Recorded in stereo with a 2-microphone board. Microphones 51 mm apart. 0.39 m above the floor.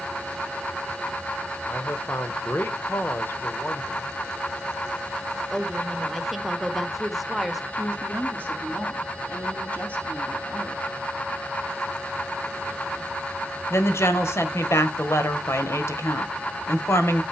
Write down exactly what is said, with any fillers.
I have found great cause for wonder. Oh, yeah, no, no, I think I'll go back through the spires. He was the youngest of them all, and only just turned twenty. Then the general sent me back the letter by an aide-de-camp, informing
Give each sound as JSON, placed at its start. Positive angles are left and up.
{"t": 1.7, "sound": "a man speaking", "side_deg": 40, "distance_m": 1.1}
{"t": 5.5, "sound": "a woman speaking", "side_deg": 0, "distance_m": 1.1}
{"t": 7.7, "sound": "a woman speaking", "side_deg": 30, "distance_m": 3.5}
{"t": 13.7, "sound": "a woman speaking", "side_deg": 55, "distance_m": 1.5}